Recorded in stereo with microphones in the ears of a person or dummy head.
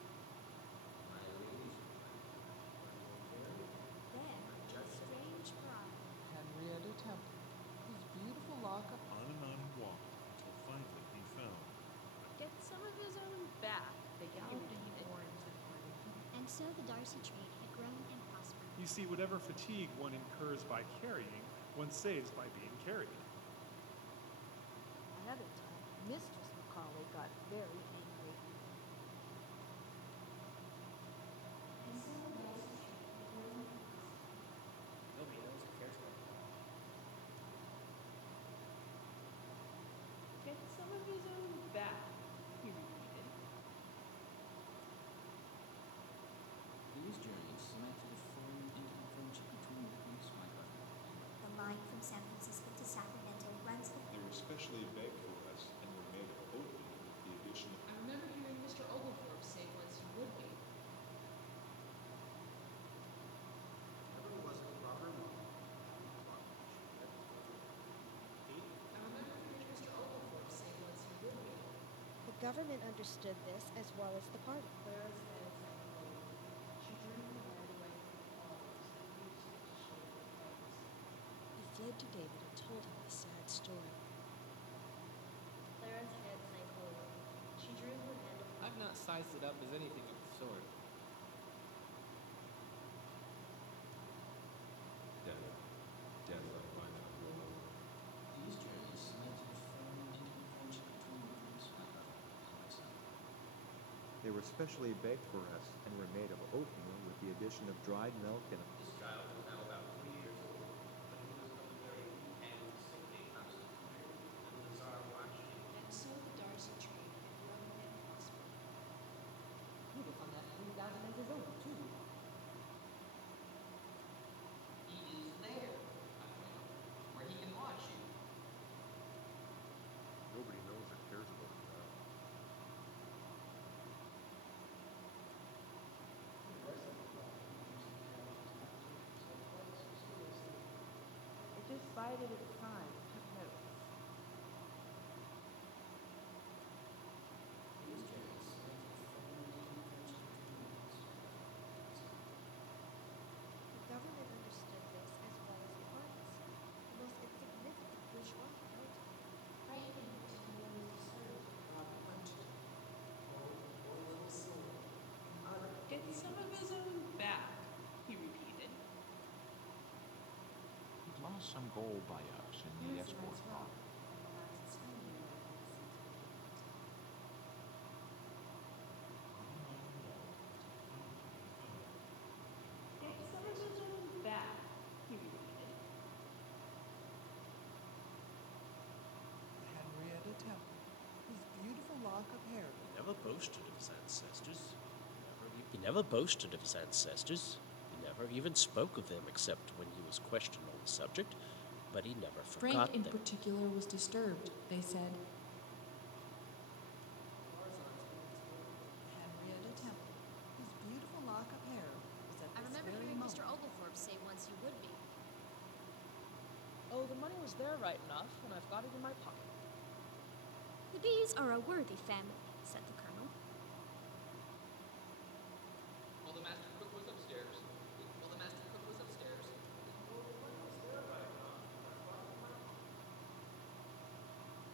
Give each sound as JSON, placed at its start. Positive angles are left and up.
{"t": 1.0, "sound": "a man speaking", "side_deg": 75, "distance_m": 5.5}
{"t": 4.1, "sound": "a woman speaking", "side_deg": 85, "distance_m": 3.0}
{"t": 6.2, "sound": "a woman speaking", "side_deg": -20, "distance_m": 1.6}
{"t": 9.1, "sound": "a man speaking", "side_deg": 50, "distance_m": 0.9}
{"t": 12.4, "sound": "a woman speaking", "side_deg": 20, "distance_m": 0.9}
{"t": 14.2, "sound": "a woman speaking", "side_deg": -5, "distance_m": 3.0}
{"t": 16.3, "sound": "a woman speaking", "side_deg": -70, "distance_m": 0.7}
{"t": 18.8, "sound": "a man speaking", "side_deg": -40, "distance_m": 1.0}
{"t": 25.2, "sound": "a woman speaking", "side_deg": 20, "distance_m": 0.8}
{"t": 31.8, "sound": "a woman speaking", "side_deg": 60, "distance_m": 9.0}
{"t": 35.1, "sound": "a man speaking", "side_deg": -40, "distance_m": 2.5}
{"t": 40.4, "sound": "a woman speaking", "side_deg": 40, "distance_m": 1.4}
{"t": 46.9, "sound": "a man speaking", "side_deg": 65, "distance_m": 2.0}
{"t": 51.4, "sound": "a woman speaking", "side_deg": 65, "distance_m": 3.0}
{"t": 54.1, "sound": "a man speaking", "side_deg": 40, "distance_m": 2.5}
{"t": 57.9, "sound": "a woman speaking", "side_deg": -55, "distance_m": 2.5}
{"t": 64.0, "sound": "a man speaking", "side_deg": -80, "distance_m": 4.0}
{"t": 68.9, "sound": "a woman speaking", "side_deg": -55, "distance_m": 5.5}
{"t": 72.3, "sound": "a woman speaking", "side_deg": -35, "distance_m": 0.5}
{"t": 74.8, "sound": "a woman speaking", "side_deg": 10, "distance_m": 4.0}
{"t": 81.6, "sound": "a woman speaking", "side_deg": 30, "distance_m": 1.0}
{"t": 85.8, "sound": "a woman speaking", "side_deg": -10, "distance_m": 5.5}
{"t": 88.6, "sound": "a man speaking", "side_deg": -40, "distance_m": 1.3}
{"t": 95.2, "sound": "a man speaking", "side_deg": -70, "distance_m": 4.5}
{"t": 98.3, "sound": "a man speaking", "side_deg": 75, "distance_m": 6.0}
{"t": 104.2, "sound": "a man speaking", "side_deg": -60, "distance_m": 0.5}
{"t": 108.8, "sound": "a man speaking", "side_deg": -5, "distance_m": 9.5}
{"t": 115.7, "sound": "a woman speaking", "side_deg": -55, "distance_m": 4.0}
{"t": 119.9, "sound": "a man speaking", "side_deg": -25, "distance_m": 2.5}
{"t": 124.9, "sound": "a man speaking", "side_deg": 0, "distance_m": 9.0}
{"t": 130.3, "sound": "a man speaking", "side_deg": 20, "distance_m": 0.6}
{"t": 136.4, "sound": "a man speaking", "side_deg": 5, "distance_m": 8.0}
{"t": 141.6, "sound": "a woman speaking", "side_deg": 10, "distance_m": 1.9}
{"t": 147.8, "sound": "a man speaking", "side_deg": -50, "distance_m": 7.5}
{"t": 153.7, "sound": "a woman speaking", "side_deg": -50, "distance_m": 2.5}
{"t": 159.7, "sound": "a woman speaking", "side_deg": 20, "distance_m": 8.0}
{"t": 161.7, "sound": "a woman speaking", "side_deg": 75, "distance_m": 6.0}
{"t": 165.9, "sound": "a woman speaking", "side_deg": 50, "distance_m": 2.0}
{"t": 171.1, "sound": "a man speaking", "side_deg": -5, "distance_m": 0.6}
{"t": 172.8, "sound": "a woman speaking", "side_deg": -20, "distance_m": 2.5}
{"t": 179.3, "sound": "a man speaking", "side_deg": -30, "distance_m": 6.5}
{"t": 183.0, "sound": "a woman speaking", "side_deg": 45, "distance_m": 1.8}
{"t": 189.6, "sound": "a woman speaking", "side_deg": -45, "distance_m": 1.0}
{"t": 192.8, "sound": "a man speaking", "side_deg": 70, "distance_m": 1.5}
{"t": 195.7, "sound": "a man speaking", "side_deg": 40, "distance_m": 0.6}
{"t": 202.6, "sound": "a woman speaking", "side_deg": 75, "distance_m": 1.5}
{"t": 207.4, "sound": "a man speaking", "side_deg": -45, "distance_m": 4.0}
{"t": 209.1, "sound": "a woman speaking", "side_deg": 80, "distance_m": 1.6}
{"t": 212.6, "sound": "a woman speaking", "side_deg": -75, "distance_m": 1.2}
{"t": 216.9, "sound": "a woman speaking", "side_deg": 30, "distance_m": 0.8}
{"t": 220.9, "sound": "a woman speaking", "side_deg": -70, "distance_m": 0.6}
{"t": 226.2, "sound": "a man speaking", "side_deg": -5, "distance_m": 5.5}
{"t": 228.2, "sound": "a man speaking", "side_deg": -90, "distance_m": 4.5}
{"t": 230.1, "sound": "a woman speaking", "side_deg": -40, "distance_m": 6.0}